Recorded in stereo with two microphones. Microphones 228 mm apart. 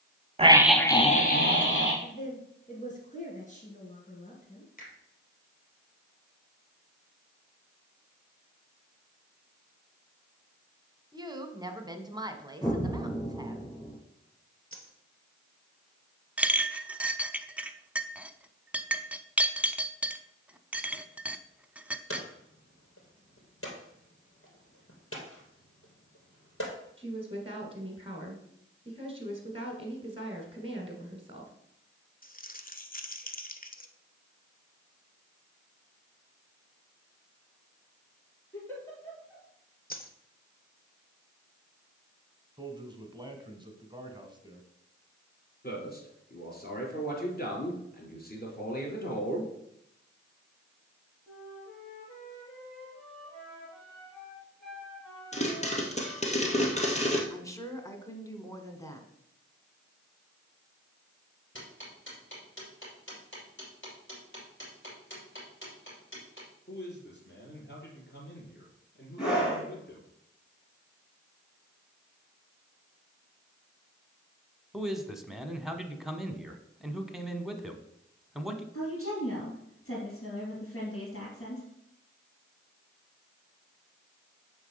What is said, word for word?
And then it was clear that she no longer loved him. You've never been to my place in the mountains, have you? She was without any power, because she was without any desire of command over herself. Soldiers with lanterns at the guardhouse there. First, you are sorry for what you've done, and you see the folly of it all. I'm sure I couldn't do more than that. Who is this man, and how did he come in here? And who is he with him? Who is this man, and how did he come in here? And who came in with him? And what do you... Oh, Eugenio, said Miss Miller with the friendliest accent.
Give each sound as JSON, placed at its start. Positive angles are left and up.
{"t": 0.4, "sound": "a scream", "side_deg": -25, "distance_m": 1.0}
{"t": 2.0, "sound": "a woman speaking", "side_deg": 35, "distance_m": 2.5}
{"t": 4.8, "sound": "a finger snap", "side_deg": 40, "distance_m": 4.5}
{"t": 11.1, "sound": "a woman speaking", "side_deg": -20, "distance_m": 1.0}
{"t": 12.6, "sound": "an explosion", "side_deg": 10, "distance_m": 3.0}
{"t": 14.7, "sound": "a dropped coin", "side_deg": 70, "distance_m": 1.4}
{"t": 16.4, "sound": "a clink", "side_deg": -5, "distance_m": 0.7}
{"t": 22.1, "sound": "hammering", "side_deg": 70, "distance_m": 3.0}
{"t": 27.0, "sound": "a woman speaking", "side_deg": -25, "distance_m": 2.0}
{"t": 32.2, "sound": "crumpling", "side_deg": 40, "distance_m": 0.8}
{"t": 38.5, "sound": "a giggle", "side_deg": 10, "distance_m": 3.0}
{"t": 39.9, "sound": "a dropped coin", "side_deg": 40, "distance_m": 1.1}
{"t": 42.6, "sound": "a man speaking", "side_deg": -20, "distance_m": 1.3}
{"t": 45.6, "sound": "a man speaking", "side_deg": 45, "distance_m": 3.0}
{"t": 51.3, "sound": "a flute", "side_deg": 5, "distance_m": 4.0}
{"t": 55.3, "sound": "a pop", "side_deg": 30, "distance_m": 2.0}
{"t": 57.3, "sound": "a woman speaking", "side_deg": 15, "distance_m": 1.4}
{"t": 61.5, "sound": "ticking", "side_deg": 55, "distance_m": 5.0}
{"t": 66.7, "sound": "a man speaking", "side_deg": 50, "distance_m": 3.5}
{"t": 69.2, "sound": "a scream", "side_deg": 20, "distance_m": 3.0}
{"t": 74.7, "sound": "a man speaking", "side_deg": 0, "distance_m": 1.0}
{"t": 78.7, "sound": "a woman speaking", "side_deg": 70, "distance_m": 3.5}